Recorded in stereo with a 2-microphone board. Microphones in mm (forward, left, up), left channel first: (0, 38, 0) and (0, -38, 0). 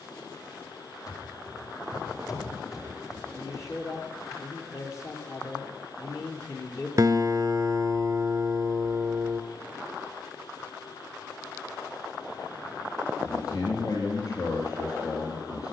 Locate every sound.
1.1 s running footsteps: 55° left (ahead or behind), 3 m; by 4.3 s 50° left (ahead or behind), 6.5 m
3.3 s a man speaking: 45° left (ahead or behind), 5 m
7.0 s a guitar: 45° right (ahead or behind), 1.5 m
13.2 s a man speaking: 55° left (ahead or behind), 4.5 m